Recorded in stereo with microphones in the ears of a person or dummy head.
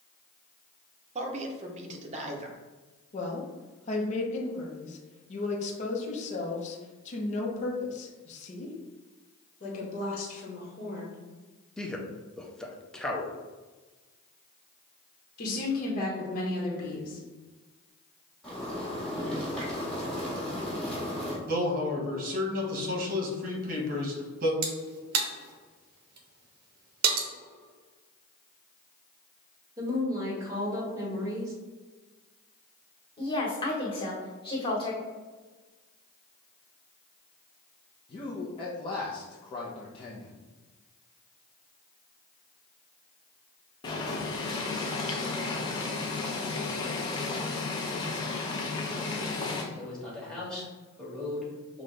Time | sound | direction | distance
1.1 | a man speaking | 35° right (ahead or behind) | 0.9 m
3.1 | a woman speaking | 40° left (ahead or behind) | 1.0 m
9.6 | a woman speaking | 35° left (ahead or behind) | 1.4 m
11.8 | a man speaking | 5° left (ahead or behind) | 0.7 m
15.4 | a woman speaking | 40° left (ahead or behind) | 1.3 m
18.4 | a zipper | 5° left (ahead or behind) | 1.7 m
21.5 | a man speaking | 45° right (ahead or behind) | 1.5 m
24.6 | a crack | 55° right (ahead or behind) | 0.9 m
29.8 | a woman speaking | 20° right (ahead or behind) | 2 m
33.2 | a woman speaking | 25° left (ahead or behind) | 1.2 m
38.1 | a man speaking | 25° left (ahead or behind) | 0.8 m
43.8 | boiling | 20° left (ahead or behind) | 0.7 m
49.7 | a man speaking | 5° left (ahead or behind) | 2 m